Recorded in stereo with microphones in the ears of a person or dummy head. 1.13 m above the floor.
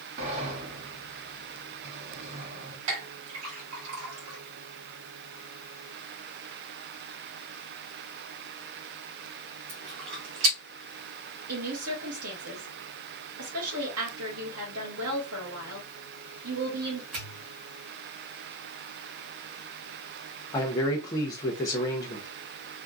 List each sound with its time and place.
0.2 s a sliding door: 55° right (ahead or behind), 1.1 m
2.9 s a clink: 80° right, 2 m
9.7 s chewing: 70° right (ahead or behind), 1.0 m
11.5 s a woman speaking: 70° right (ahead or behind), 1.7 m
17.1 s a pop: 55° right (ahead or behind), 1.4 m
20.5 s a man speaking: 20° left (ahead or behind), 0.6 m